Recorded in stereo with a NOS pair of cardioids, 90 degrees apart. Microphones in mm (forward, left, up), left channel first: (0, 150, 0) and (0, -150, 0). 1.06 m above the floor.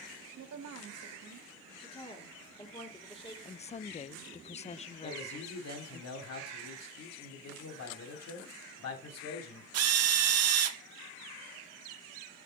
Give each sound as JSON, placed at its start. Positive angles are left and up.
{"t": 0.4, "sound": "a woman speaking", "azimuth_deg": -65, "distance_m": 1.8}
{"t": 1.8, "sound": "a woman speaking", "azimuth_deg": 20, "distance_m": 3.0}
{"t": 3.5, "sound": "a woman speaking", "azimuth_deg": 25, "distance_m": 0.5}
{"t": 5.0, "sound": "a man speaking", "azimuth_deg": 55, "distance_m": 3.0}
{"t": 9.7, "sound": "a drill", "azimuth_deg": -55, "distance_m": 0.9}